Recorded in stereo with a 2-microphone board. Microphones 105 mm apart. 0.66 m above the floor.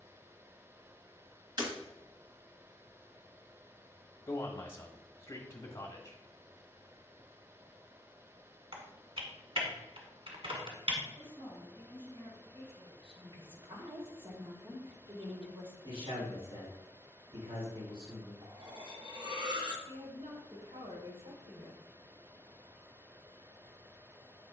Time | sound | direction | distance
1.6 | breaking glass | 40° right (ahead or behind) | 1.4 m
4.3 | a man speaking | 25° left (ahead or behind) | 1.1 m
8.7 | typing on a keyboard | 60° right (ahead or behind) | 1.6 m
11.0 | a woman speaking | 75° right (ahead or behind) | 3.5 m
13.0 | a woman speaking | 55° right (ahead or behind) | 2 m
15.8 | a man speaking | 65° right (ahead or behind) | 3.5 m
18.4 | cutlery clinking | 45° right (ahead or behind) | 1.1 m
19.9 | a woman speaking | 70° right (ahead or behind) | 3.5 m